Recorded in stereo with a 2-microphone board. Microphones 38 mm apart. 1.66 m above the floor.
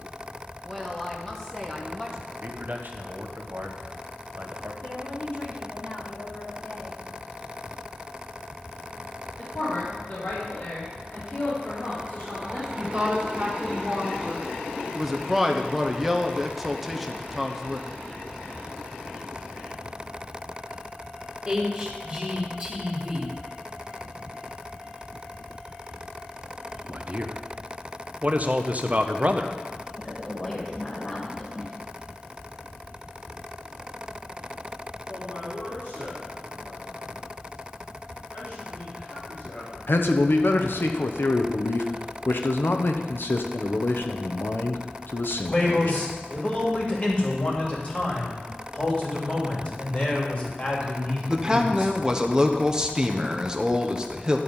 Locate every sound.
0.6 s a woman speaking: 15° left (ahead or behind), 1.2 m
2.3 s a man speaking: 55° right (ahead or behind), 1.2 m
4.8 s a woman speaking: 60° left (ahead or behind), 2.5 m
9.4 s a woman speaking: 80° left, 3.5 m
12.8 s a woman speaking: 40° right (ahead or behind), 2 m
14.9 s a man speaking: 5° right (ahead or behind), 0.9 m
21.4 s a woman speaking: 35° right (ahead or behind), 2.5 m
26.8 s a man speaking: 40° right (ahead or behind), 0.8 m
30.0 s a woman speaking: 30° left (ahead or behind), 1.6 m
35.1 s a man speaking: 70° left (ahead or behind), 3.5 m
39.9 s a man speaking: 70° left (ahead or behind), 0.9 m
45.5 s a man speaking: 35° left (ahead or behind), 2.5 m
51.3 s a man speaking: 20° right (ahead or behind), 1.0 m